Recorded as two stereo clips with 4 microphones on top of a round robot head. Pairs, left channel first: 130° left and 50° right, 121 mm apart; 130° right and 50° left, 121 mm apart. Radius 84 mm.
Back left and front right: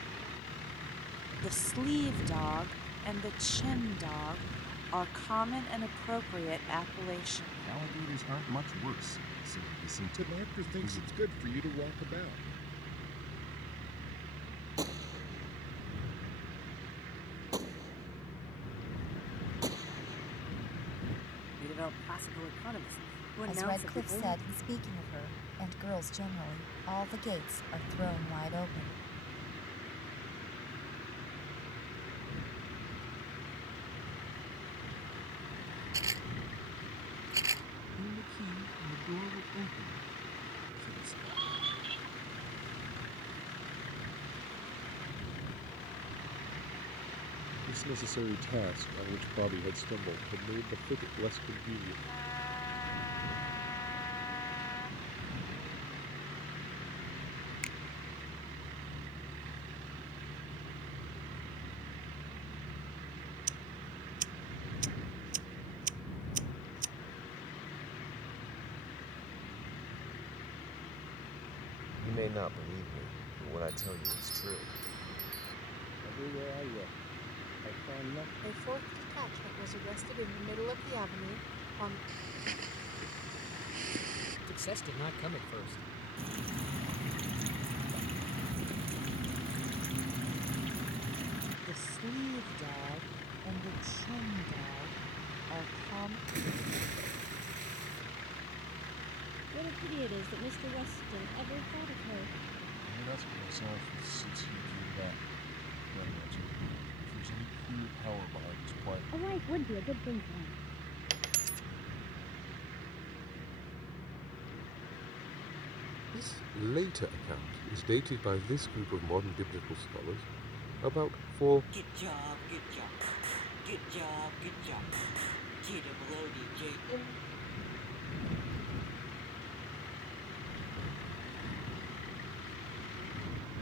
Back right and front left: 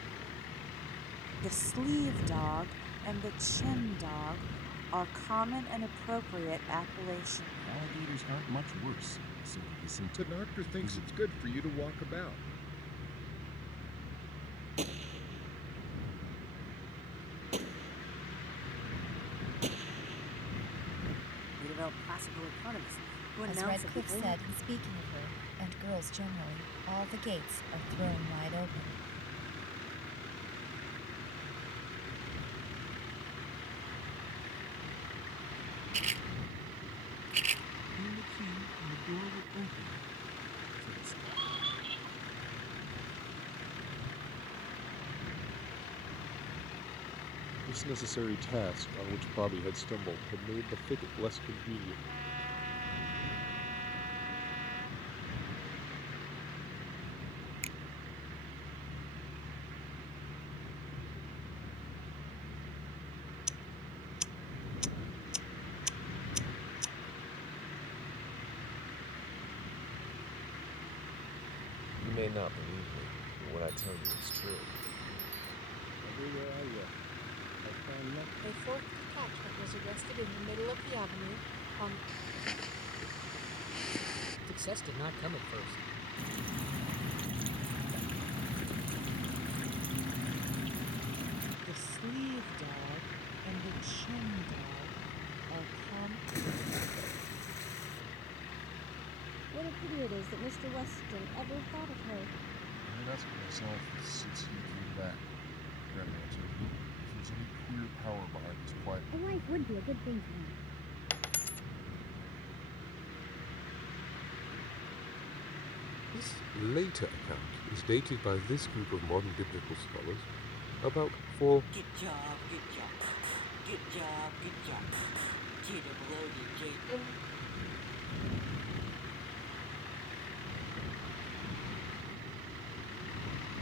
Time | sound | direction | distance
1.4 | a woman speaking | 50° left | ?
7.6 | a man speaking | 10° left | ?
10.2 | a man speaking | 50° right | ?
14.8 | a gunshot | 15° left | ?
21.6 | a man speaking | 85° left | ?
23.5 | a woman speaking | 70° left | ?
35.9 | a camera shutter | 15° left | ?
38.0 | a man speaking | 5° left | ?
41.2 | a scream | straight ahead | ?
47.7 | a man speaking | 40° right | ?
52.1 | a trumpet | 65° left | ?
57.6 | a finger snap | 50° left | ?
63.5 | ticking | 35° right | ?
72.0 | a man speaking | 10° left | ?
73.7 | a chime | 15° left | ?
76.0 | a man speaking | 30° left | ?
78.4 | a woman speaking | 5° left | ?
82.1 | breathing | 45° right | ?
84.5 | a man speaking | 95° left | ?
86.2 | dripping | straight ahead | ?
91.7 | a woman speaking | 20° left | ?
96.3 | a splash | 65° right | ?
99.5 | a woman speaking | 20° right | ?
102.9 | a man speaking | 10° right | ?
109.1 | a woman speaking | 50° left | ?
111.1 | a dropped coin | 55° right | ?
116.1 | a man speaking | 90° right | ?
121.7 | singing | 5° right | ?
126.9 | a violin | 140° left | ?